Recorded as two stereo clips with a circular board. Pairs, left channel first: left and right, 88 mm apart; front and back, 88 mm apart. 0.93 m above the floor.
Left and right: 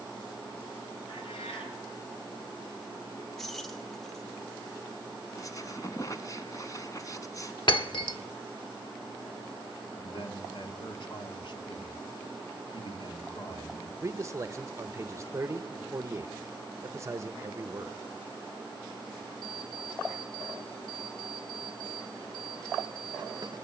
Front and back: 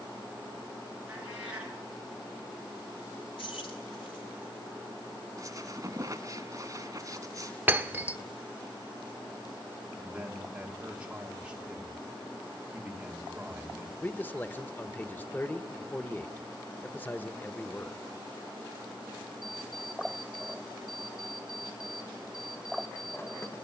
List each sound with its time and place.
1.1 s a cat meowing: 100° left, 6.5 m
3.4 s keys jangling: straight ahead, 1.8 m
5.4 s a squeak: 135° left, 1.5 m
7.7 s breaking glass: 110° left, 0.9 m
10.0 s a man speaking: 105° left, 2.5 m
14.0 s a man speaking: 55° right, 1.1 m
19.4 s an alarm clock: 55° right, 1.5 m